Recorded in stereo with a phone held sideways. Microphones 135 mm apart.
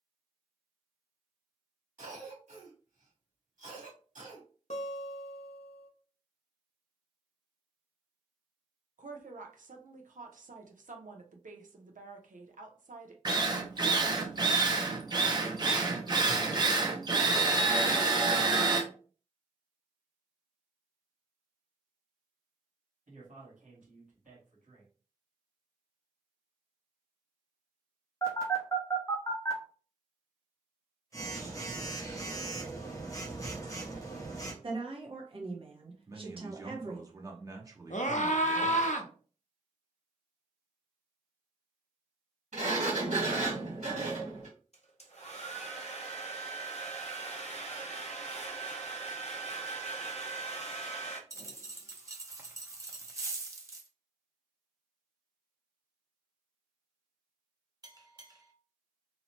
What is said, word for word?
Courfeyrac suddenly caught sight of someone at the base of the barricade outside it. And your father came to you to beg for drink. That I or any man Many should of tell these young every... fellows were not naturally... Ah!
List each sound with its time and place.
2.0 s a cough: 70° right (ahead or behind), 1.5 m
4.7 s a guitar: 55° left (ahead or behind), 0.7 m
9.0 s a woman speaking: 75° right (ahead or behind), 0.6 m
13.2 s a drill: 30° right (ahead or behind), 0.5 m
23.1 s a man speaking: 70° right (ahead or behind), 1.5 m
28.2 s a phone buzzing: 25° left (ahead or behind), 0.7 m
34.6 s a woman speaking: 40° right (ahead or behind), 0.8 m
36.1 s a man speaking: 25° right (ahead or behind), 0.6 m
37.9 s a scream: 65° left (ahead or behind), 0.6 m
42.5 s a sliding door: 70° right (ahead or behind), 1.5 m
44.7 s a hair dryer: 55° left (ahead or behind), 0.5 m
51.3 s a dropped coin: 20° right (ahead or behind), 0.5 m
57.8 s a bell: 30° right (ahead or behind), 0.5 m